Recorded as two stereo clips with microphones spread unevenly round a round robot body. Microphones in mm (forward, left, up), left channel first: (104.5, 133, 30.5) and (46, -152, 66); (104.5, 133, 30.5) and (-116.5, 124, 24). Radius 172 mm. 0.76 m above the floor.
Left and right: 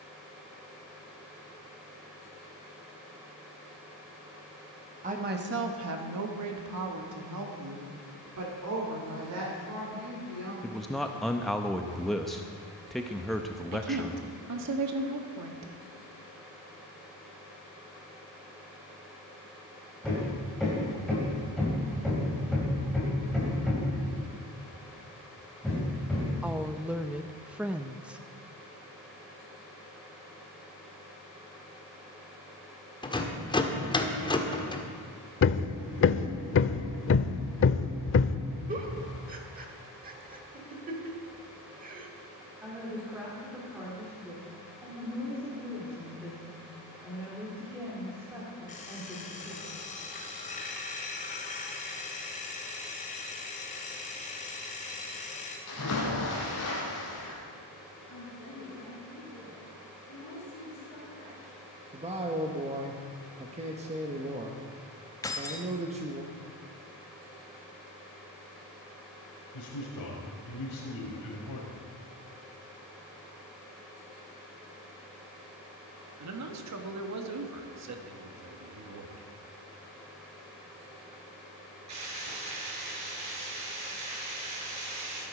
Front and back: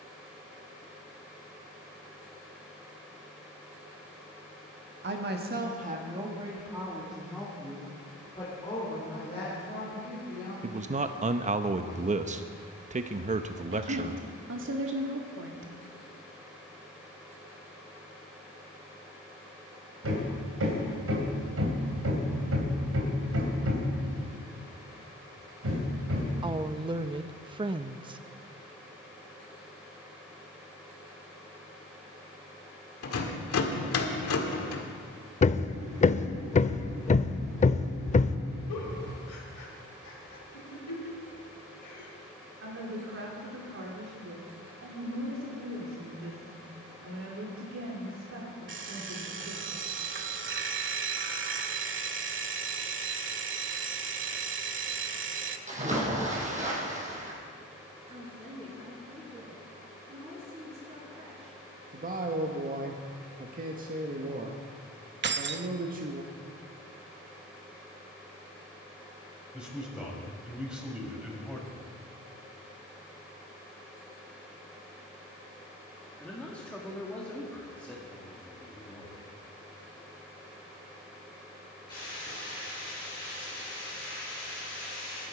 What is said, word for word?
I myself have no great power to help you, but over my that far beauty It was not unalloyed bliss, taking her to the lecture. Attenti, non se vedono molto. Our learned friends. I know the craft of the carver's wit, and the moves of the woodsman listen, and my lips again suckle as if to kiss it. How splendid my feet look! They always seem so fresh. Goodbye, old boy. I can't say any more, but I know that you... This was done, and we saluted and parted. And a nice trouble there was over it, said Edward, as we were parting.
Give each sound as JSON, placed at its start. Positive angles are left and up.
{"t": 5.0, "sound": "a woman speaking", "azimuth_deg": -170, "distance_m": 1.5}
{"t": 10.6, "sound": "a man speaking", "azimuth_deg": 155, "distance_m": 0.7}
{"t": 13.7, "sound": "a woman speaking", "azimuth_deg": -140, "distance_m": 1.5}
{"t": 20.0, "sound": "hammering", "azimuth_deg": 170, "distance_m": 3.5}
{"t": 26.4, "sound": "a woman speaking", "azimuth_deg": 160, "distance_m": 0.5}
{"t": 33.0, "sound": "a rattle", "azimuth_deg": 5, "distance_m": 1.9}
{"t": 35.4, "sound": "hammering", "azimuth_deg": 40, "distance_m": 0.5}
{"t": 38.7, "sound": "a giggle", "azimuth_deg": -40, "distance_m": 1.8}
{"t": 42.6, "sound": "a woman speaking", "azimuth_deg": 175, "distance_m": 2.5}
{"t": 48.7, "sound": "an alarm clock", "azimuth_deg": 150, "distance_m": 1.3}
{"t": 55.7, "sound": "a splash", "azimuth_deg": 125, "distance_m": 5.0}
{"t": 58.1, "sound": "a woman speaking", "azimuth_deg": 120, "distance_m": 8.0}
{"t": 61.9, "sound": "a man speaking", "azimuth_deg": -170, "distance_m": 1.2}
{"t": 65.2, "sound": "keys jangling", "azimuth_deg": 155, "distance_m": 0.7}
{"t": 69.5, "sound": "a man speaking", "azimuth_deg": 95, "distance_m": 5.5}
{"t": 76.2, "sound": "a man speaking", "azimuth_deg": -85, "distance_m": 1.7}
{"t": 81.9, "sound": "frying", "azimuth_deg": -75, "distance_m": 7.0}